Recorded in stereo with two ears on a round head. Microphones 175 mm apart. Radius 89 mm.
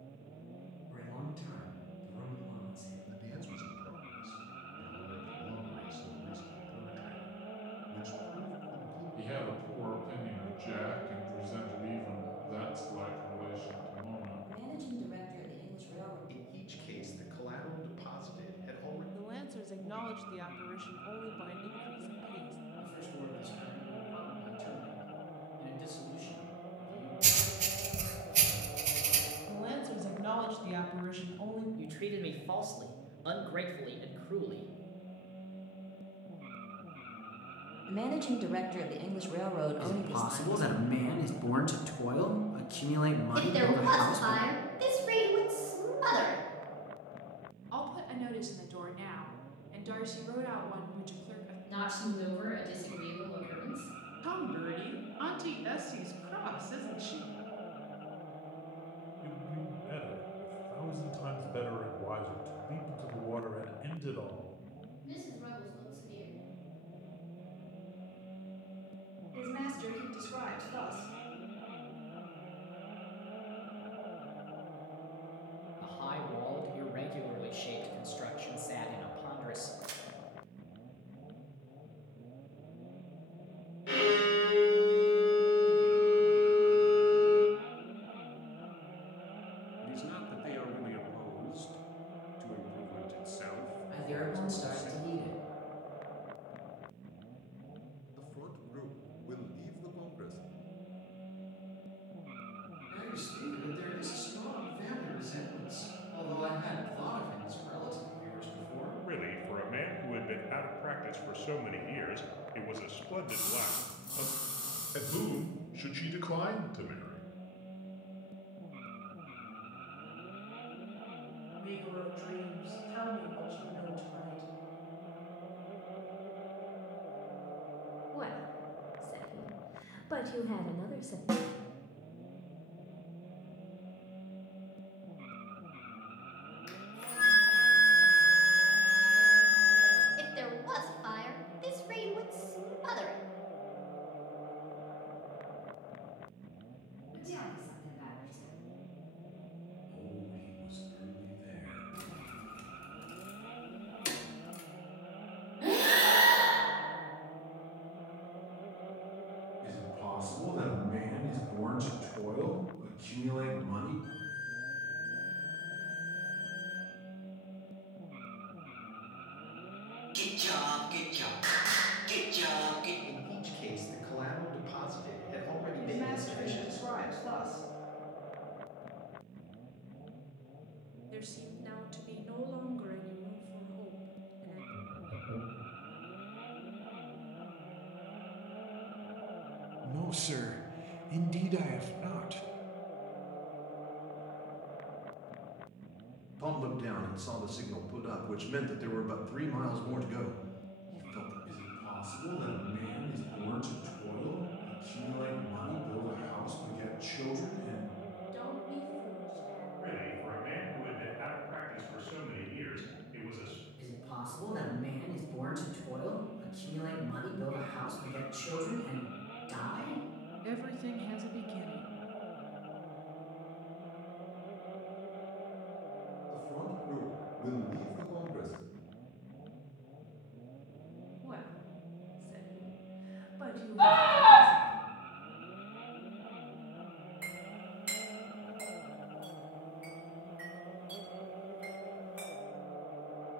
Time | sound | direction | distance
0.9 | a man speaking | 80° left | 2.5 m
3.1 | a man speaking | 65° right (ahead or behind) | 1.3 m
9.2 | a man speaking | centre (ahead or behind) | 1.7 m
14.5 | a woman speaking | 15° right (ahead or behind) | 2 m
16.3 | a man speaking | 60° left (ahead or behind) | 1.1 m
19.1 | a woman speaking | centre (ahead or behind) | 0.5 m
22.8 | a man speaking | 85° left | 1.5 m
27.2 | writing | 40° right (ahead or behind) | 0.7 m
29.5 | a woman speaking | 35° right (ahead or behind) | 0.8 m
31.8 | a man speaking | 55° right (ahead or behind) | 0.8 m
37.9 | a woman speaking | 5° right (ahead or behind) | 0.8 m
39.8 | a man speaking | 75° left (ahead or behind) | 0.7 m
43.4 | a woman speaking | 80° right | 0.9 m
47.7 | a woman speaking | 75° right (ahead or behind) | 1.1 m
51.7 | a woman speaking | 35° left (ahead or behind) | 3 m
54.2 | a woman speaking | 70° right (ahead or behind) | 0.9 m
59.2 | a man speaking | 10° left (ahead or behind) | 0.6 m
65.0 | a woman speaking | 85° left | 3 m
69.3 | a woman speaking | 45° right (ahead or behind) | 1.7 m
75.8 | a man speaking | 45° left (ahead or behind) | 0.8 m
79.8 | a crack | 55° right (ahead or behind) | 1.0 m
83.9 | a violin | 70° left (ahead or behind) | 3 m
89.8 | a man speaking | 75° left (ahead or behind) | 0.8 m
93.9 | a woman speaking | 80° left | 2 m
98.2 | a man speaking | 65° left (ahead or behind) | 0.6 m
102.9 | a man speaking | 75° left (ahead or behind) | 3 m
109.0 | a man speaking | 40° left (ahead or behind) | 0.7 m
113.3 | a splash | 25° left (ahead or behind) | 1.9 m
114.9 | a man speaking | 60° left (ahead or behind) | 0.8 m
121.6 | a woman speaking | 80° left | 3.5 m
128.1 | a woman speaking | 15° left (ahead or behind) | 0.7 m
131.3 | a snare drum | 15° right (ahead or behind) | 0.6 m
136.7 | a flute | 55° left (ahead or behind) | 0.9 m
140.2 | a woman speaking | centre (ahead or behind) | 0.9 m
147.1 | a woman speaking | 85° left | 3 m
149.9 | a man speaking | 50° left (ahead or behind) | 2.5 m
151.9 | keys jangling | 40° left (ahead or behind) | 0.7 m
155.6 | breathing | 40° right (ahead or behind) | 3 m
159.6 | a man speaking | 30° right (ahead or behind) | 1.8 m
164.0 | a violin | 50° left (ahead or behind) | 0.9 m
170.2 | singing | 85° right | 1.1 m
173.1 | a man speaking | 45° left (ahead or behind) | 1.7 m
175.8 | a woman speaking | 5° right (ahead or behind) | 2.5 m
181.1 | a woman speaking | 50° right (ahead or behind) | 0.8 m
184.7 | laughter | 60° right (ahead or behind) | 0.9 m
189.8 | a man speaking | 35° right (ahead or behind) | 0.6 m
196.4 | a man speaking | centre (ahead or behind) | 1.7 m
201.4 | a man speaking | 50° left (ahead or behind) | 3 m
208.3 | a woman speaking | 70° left (ahead or behind) | 1.7 m
209.8 | a man speaking | 40° right (ahead or behind) | 2.5 m
213.8 | a man speaking | centre (ahead or behind) | 3 m
220.4 | a woman speaking | 65° right (ahead or behind) | 0.7 m
226.3 | a man speaking | 40° left (ahead or behind) | 3 m
231.2 | a woman speaking | 10° right (ahead or behind) | 1.5 m
233.8 | a scream | 25° left (ahead or behind) | 2.5 m
237.2 | a clink | 10° right (ahead or behind) | 3 m